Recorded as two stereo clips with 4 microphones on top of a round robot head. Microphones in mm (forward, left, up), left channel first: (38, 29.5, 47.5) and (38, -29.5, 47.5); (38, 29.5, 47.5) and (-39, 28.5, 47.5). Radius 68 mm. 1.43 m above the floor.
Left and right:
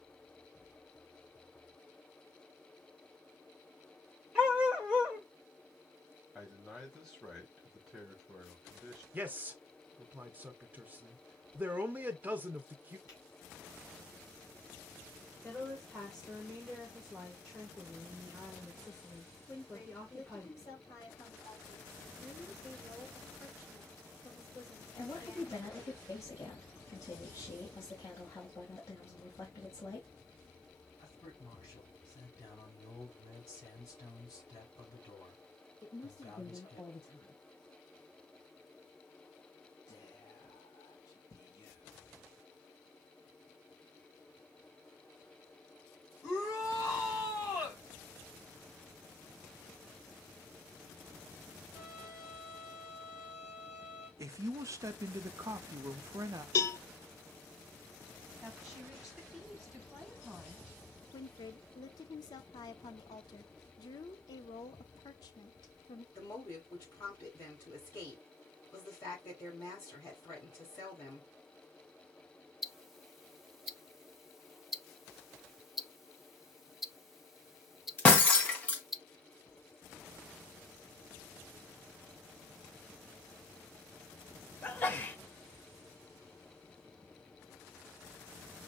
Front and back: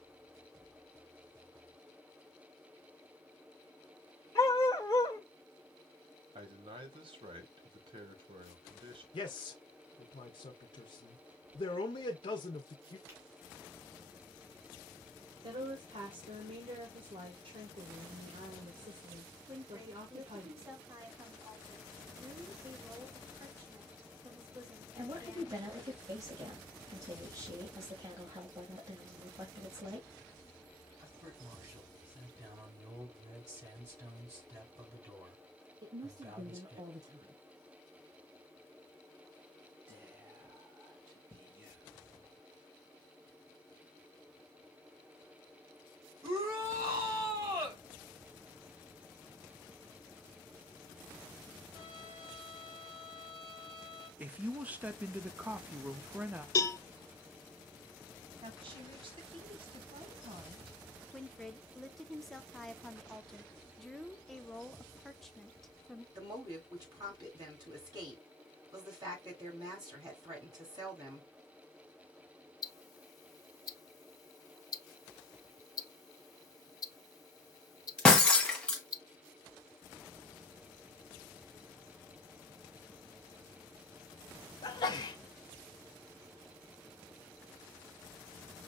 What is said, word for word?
I deny this right to the territorial condition. Yes, replied Sucker tersely. There are only a dozen of the cute... Daedalus passed the remainder of his life tranquilly in the island of Sicily, but he occupied himself high upon the altar. And what have you been at with your face again? Continued she, as the candle held by that down reflected its light. Cuthbert Marshall sat down on the old red sandstone step of the door. It must have been there all the time. If you will step into the coffee room for an hour. How could she reach the keys to play upon it? Winfred lifted himself high upon the altar, drew a roll of parchment from... The motive which prompted them to escape was the fact that their master had threatened to sell them.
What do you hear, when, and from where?
4.3 s a dog barking: 20° right, 1.2 m
6.3 s a man speaking: 175° left, 1.4 m
9.1 s a man speaking: 25° right, 0.6 m
13.1 s a finger snap: 130° left, 3.5 m
15.4 s a woman speaking: 170° left, 1.1 m
19.5 s a woman speaking: 130° left, 2.5 m
25.0 s a woman speaking: 135° left, 1.8 m
31.0 s a man speaking: 130° left, 3.5 m
35.8 s a woman speaking: 140° left, 0.7 m
39.9 s whispering: 115° left, 2 m
46.2 s a shout: 135° left, 4 m
51.7 s a trumpet: 145° left, 4.5 m
54.2 s a man speaking: 110° right, 0.5 m
56.5 s a cowbell: 50° left, 0.5 m
58.4 s a woman speaking: straight behind, 1.4 m
61.1 s a woman speaking: 85° left, 0.8 m
66.2 s a woman speaking: 145° left, 3.5 m
72.6 s ticking: 5° right, 0.5 m
78.0 s breaking glass: 60° left, 0.6 m
84.6 s a sneeze: 30° left, 1.3 m